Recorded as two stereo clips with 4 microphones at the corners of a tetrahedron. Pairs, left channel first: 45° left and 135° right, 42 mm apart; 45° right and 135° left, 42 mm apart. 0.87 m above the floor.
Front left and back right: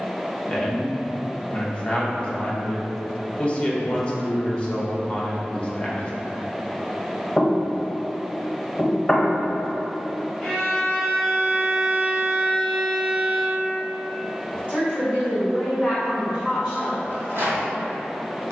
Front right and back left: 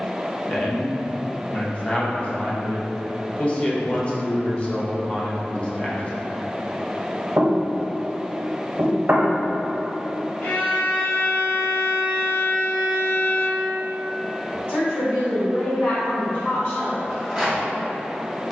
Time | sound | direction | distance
0.5 | a man speaking | 5° right | 0.6 m
7.4 | knocking | 120° left | 0.8 m
10.4 | a violin | 40° right | 1.0 m
14.7 | a woman speaking | 60° right | 1.6 m
17.1 | a rattle | 135° right | 0.8 m